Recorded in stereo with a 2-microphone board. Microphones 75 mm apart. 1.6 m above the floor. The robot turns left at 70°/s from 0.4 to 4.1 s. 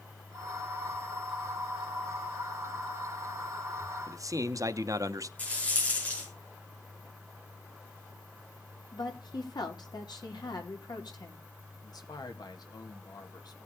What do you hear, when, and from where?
4.1 s a man speaking: 50° right (ahead or behind), 0.8 m
5.4 s a rattle: 20° left (ahead or behind), 5.5 m
8.9 s a woman speaking: 75° left (ahead or behind), 3.5 m
11.8 s a man speaking: 70° left (ahead or behind), 1.9 m